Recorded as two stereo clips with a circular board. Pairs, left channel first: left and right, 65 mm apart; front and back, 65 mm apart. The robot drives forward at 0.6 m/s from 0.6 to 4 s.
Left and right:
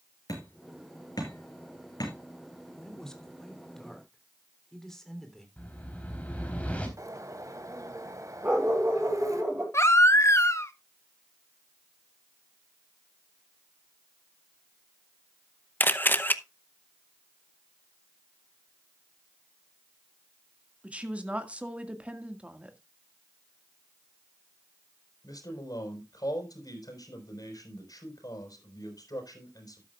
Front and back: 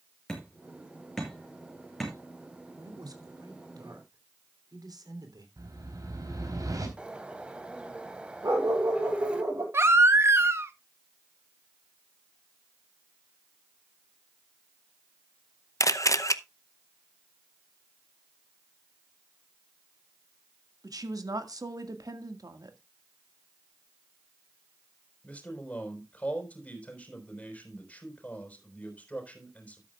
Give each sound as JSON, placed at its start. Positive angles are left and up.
{"t": 0.3, "sound": "hammering", "azimuth_deg": 80, "distance_m": 6.0}
{"t": 2.7, "sound": "a man speaking", "azimuth_deg": 170, "distance_m": 2.5}
{"t": 5.6, "sound": "a whoosh", "azimuth_deg": 160, "distance_m": 3.5}
{"t": 7.0, "sound": "a bird", "azimuth_deg": -105, "distance_m": 1.5}
{"t": 8.4, "sound": "a dog barking", "azimuth_deg": -155, "distance_m": 8.0}
{"t": 9.7, "sound": "a baby crying", "azimuth_deg": 135, "distance_m": 1.1}
{"t": 15.8, "sound": "a camera shutter", "azimuth_deg": 30, "distance_m": 0.8}
{"t": 20.8, "sound": "a woman speaking", "azimuth_deg": -160, "distance_m": 1.8}
{"t": 25.2, "sound": "a man speaking", "azimuth_deg": 75, "distance_m": 5.0}